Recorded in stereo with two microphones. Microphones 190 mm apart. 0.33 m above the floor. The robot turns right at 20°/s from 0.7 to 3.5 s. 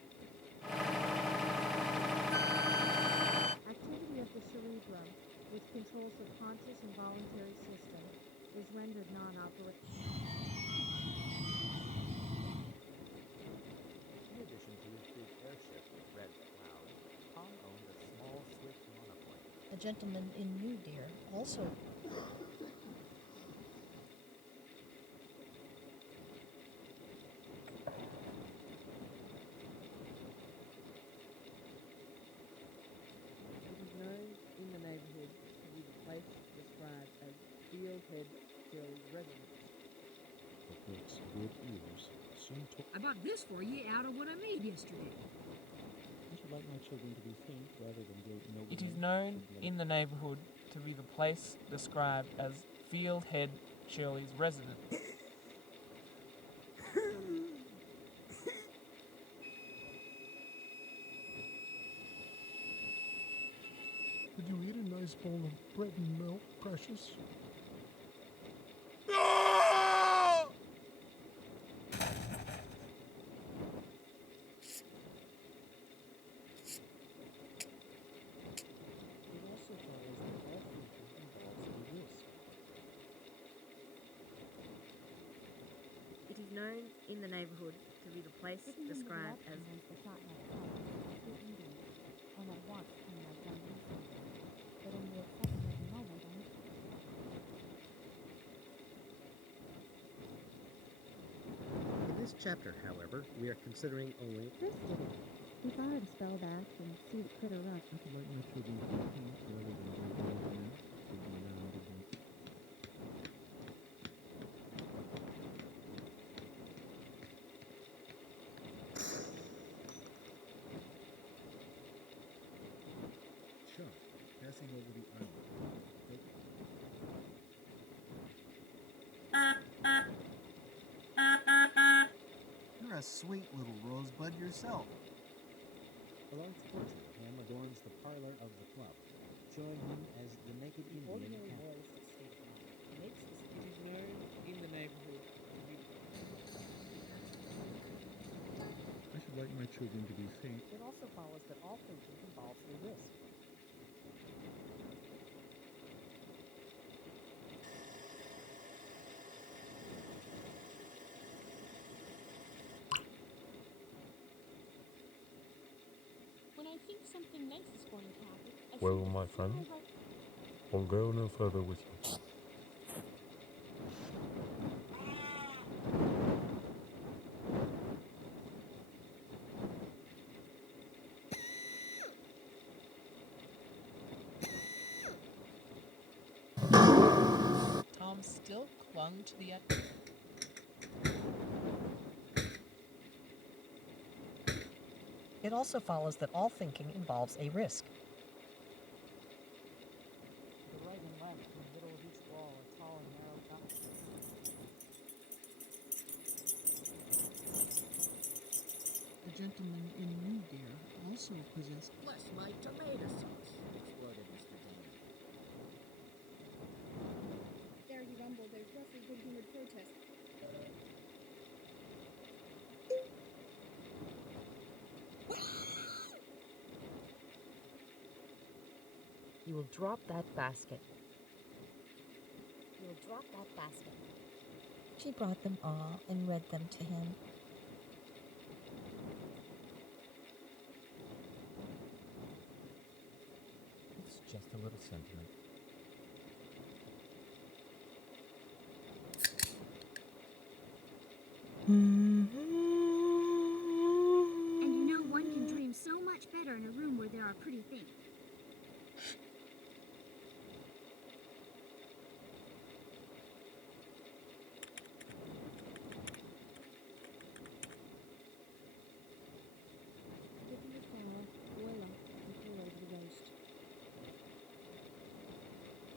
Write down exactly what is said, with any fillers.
Activity of the cerebrum, which controls the conscious and voluntary system, is rendered non-operational. In addition to his big airship with red clouds, Tom owned a small Swift monoplane. A gentleman in New Deer also... in the neighborhood to be the place described as Fieldhead Hill residence. The Cook's good ears soon took... I bought this for you out of what I made yesterday. Would you like my children to be faint rather than go nobody? It is known in the neighborhood to be the place described as Fieldhead Shirley's residence. Did you eat a nice bowl of bread and milk, Precious? No! It also follows that all future involves a risk. It is known in the neighborhood to be the place described as... Pero en el moment, in this chapter, however, we are considering only this little. We thought I'd spell back and see the critter rush. Would you like my children to be rather than passing over the island. You're a sweet little rosebud yourself. A large portrait of him adorns the parlor of the club, showing him as the naked Indian. Ordinary voice of state mind makes this. It is known in the neighborhood to be. I should like my children to be faint. It also follows that all thinking involves a risk. When I think something nice is going to happen, I well, my friend, I'll go no further with you. Tom still clung to the... It also follows that all thinking involves a risk. The right and left in the middle of each wall are tall and narrow gutters. The gentleman in New Deer also possessed... Bless my tomato sauce, exploded Mister Dean. There he rumbled a roughly good-humored protest. You will drop that basket. You will drop that basket. She brought them all and read them to him. It's just a little sentiment. And you know one can dream so much better in a room where there are pretty things.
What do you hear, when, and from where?
2.3 s a flute: 65° right (ahead or behind); by 3.5 s 40° right (ahead or behind)
3.6 s a woman speaking: 70° right (ahead or behind)
9.8 s a phone ringing: 35° right (ahead or behind)
14.3 s a man speaking: 20° left (ahead or behind)
19.7 s a woman speaking: 45° right (ahead or behind)
21.9 s a cough: 25° left (ahead or behind)
27.7 s a gunshot: 55° right (ahead or behind)
33.7 s a woman speaking: 20° left (ahead or behind)
40.7 s a man speaking: 25° left (ahead or behind)
42.9 s a woman speaking: 65° right (ahead or behind)
46.3 s a man speaking: 35° left (ahead or behind)
48.7 s a woman speaking: 30° left (ahead or behind)
54.9 s a gasp: 15° left (ahead or behind)
59.4 s a flute: 30° right (ahead or behind)
64.4 s a man speaking: 30° left (ahead or behind)
69.1 s a scream: 5° left (ahead or behind)
71.9 s an explosion: 65° left (ahead or behind)
74.6 s tearing paper: centre (ahead or behind)
79.3 s a man speaking: 75° left (ahead or behind)
86.3 s a woman speaking: 15° right (ahead or behind)
88.7 s a woman speaking: 10° right (ahead or behind)
95.4 s a thud: 45° left (ahead or behind)
102.1 s a man speaking: 20° right (ahead or behind)
104.6 s a woman speaking: 65° left (ahead or behind)
107.9 s a man speaking: 50° right (ahead or behind)
112.1 s running footsteps: 65° right (ahead or behind); by 119.9 s 45° right (ahead or behind)
118.9 s a gunshot: 85° right
123.7 s a man speaking: 75° left (ahead or behind)
125.2 s a snare drum: 10° left (ahead or behind)
129.3 s a car horn: 80° left
132.8 s a man speaking: 20° right (ahead or behind)
136.3 s a man speaking: 40° right (ahead or behind)
140.9 s a man speaking: 40° right (ahead or behind)
143.5 s a woman speaking: 40° right (ahead or behind)
146.1 s whispering: 20° left (ahead or behind)
149.1 s a man speaking: 75° left (ahead or behind)
150.7 s a man speaking: 10° right (ahead or behind)
157.6 s sawing: 45° right (ahead or behind)
162.9 s dripping: 40° left (ahead or behind)
166.6 s a woman speaking: 25° left (ahead or behind)
168.8 s a man speaking: 25° left (ahead or behind)
172.0 s footsteps: 30° right (ahead or behind); by 174.3 s 5° right (ahead or behind)
174.9 s a cat meowing: 30° right (ahead or behind)
181.3 s a drill: 35° left (ahead or behind)
186.6 s dripping: 20° right (ahead or behind)
187.9 s a woman speaking: 40° right (ahead or behind)
189.7 s a door slam: 75° right (ahead or behind)
195.4 s a man speaking: 5° right (ahead or behind)
200.7 s a man speaking: 35° right (ahead or behind)
203.7 s keys jangling: 40° right (ahead or behind)
209.2 s a woman speaking: 60° right (ahead or behind)
212.0 s a man speaking: 80° right
217.9 s a woman speaking: 45° right (ahead or behind)
220.4 s a sliding door: 70° right (ahead or behind)
222.9 s a cowbell: 15° right (ahead or behind)
225.3 s a scream: 50° right (ahead or behind)
229.5 s a woman speaking: 10° right (ahead or behind)
232.8 s a woman speaking: 25° left (ahead or behind)
235.0 s a woman speaking: 30° right (ahead or behind)
244.0 s a man speaking: 30° left (ahead or behind)
249.1 s a crack: 55° left (ahead or behind)
251.7 s singing: 10° left (ahead or behind)
254.6 s a woman speaking: 60° right (ahead or behind)
259.0 s a gasp: 55° left (ahead or behind)
264.6 s typing on a keyboard: 90° left
270.5 s a woman speaking: 70° right (ahead or behind)